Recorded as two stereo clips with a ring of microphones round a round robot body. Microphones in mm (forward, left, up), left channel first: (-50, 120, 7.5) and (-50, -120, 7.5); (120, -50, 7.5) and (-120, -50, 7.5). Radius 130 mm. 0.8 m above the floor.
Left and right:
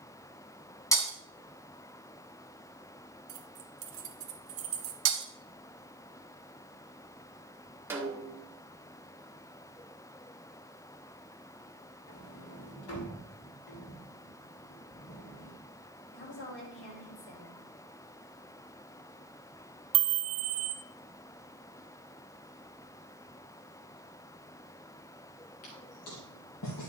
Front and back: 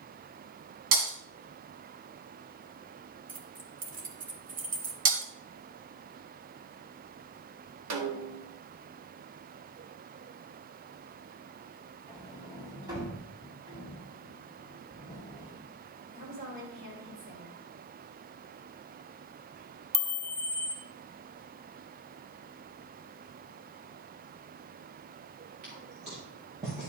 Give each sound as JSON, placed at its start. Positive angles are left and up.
{"t": 0.9, "sound": "breaking glass", "azimuth_deg": 165, "distance_m": 2.5}
{"t": 3.3, "sound": "keys jangling", "azimuth_deg": -125, "distance_m": 1.4}
{"t": 5.0, "sound": "breaking glass", "azimuth_deg": -125, "distance_m": 1.8}
{"t": 7.9, "sound": "a snare drum", "azimuth_deg": -170, "distance_m": 1.5}
{"t": 12.1, "sound": "a sliding door", "azimuth_deg": 105, "distance_m": 1.9}
{"t": 16.1, "sound": "a woman speaking", "azimuth_deg": 120, "distance_m": 2.5}
{"t": 19.9, "sound": "a chime", "azimuth_deg": -120, "distance_m": 2.5}
{"t": 25.6, "sound": "footsteps", "azimuth_deg": 115, "distance_m": 3.5}